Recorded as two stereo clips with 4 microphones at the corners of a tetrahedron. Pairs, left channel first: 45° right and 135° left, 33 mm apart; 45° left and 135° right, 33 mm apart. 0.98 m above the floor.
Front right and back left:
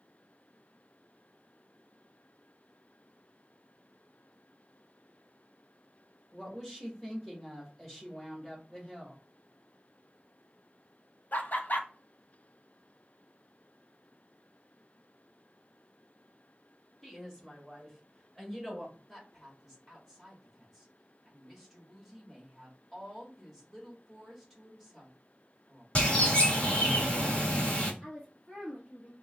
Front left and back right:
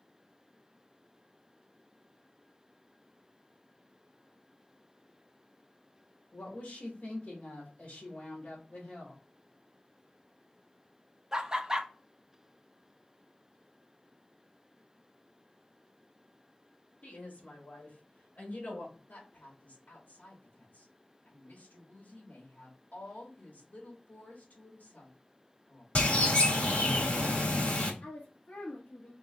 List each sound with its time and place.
6.3 s a woman speaking: 40° left, 1.7 m
11.3 s laughter: 70° right, 0.7 m
17.0 s a woman speaking: 40° left, 2 m
19.1 s a woman speaking: 35° left, 1.8 m
25.9 s a bird: 10° left, 1.2 m
28.0 s a woman speaking: 20° left, 1.1 m